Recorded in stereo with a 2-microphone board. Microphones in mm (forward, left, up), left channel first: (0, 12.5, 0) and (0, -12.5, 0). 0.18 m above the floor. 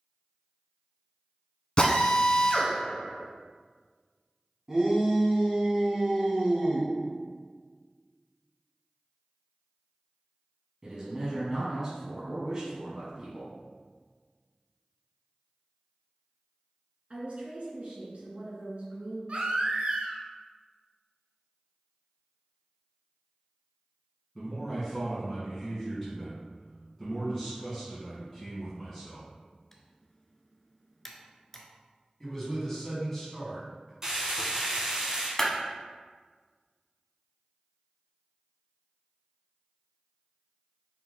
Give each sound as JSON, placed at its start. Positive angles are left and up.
{"t": 1.8, "sound": "a drill", "side_deg": 45, "distance_m": 0.7}
{"t": 4.7, "sound": "a shout", "side_deg": -25, "distance_m": 1.1}
{"t": 10.8, "sound": "a man speaking", "side_deg": -25, "distance_m": 1.1}
{"t": 17.1, "sound": "a woman speaking", "side_deg": -55, "distance_m": 1.7}
{"t": 19.3, "sound": "a baby crying", "side_deg": -55, "distance_m": 0.9}
{"t": 24.4, "sound": "a man speaking", "side_deg": 0, "distance_m": 1.4}
{"t": 29.7, "sound": "typing on a keyboard", "side_deg": 15, "distance_m": 0.6}
{"t": 32.2, "sound": "a man speaking", "side_deg": 15, "distance_m": 1.7}
{"t": 34.0, "sound": "frying", "side_deg": -20, "distance_m": 1.4}
{"t": 35.4, "sound": "a clap", "side_deg": 20, "distance_m": 0.8}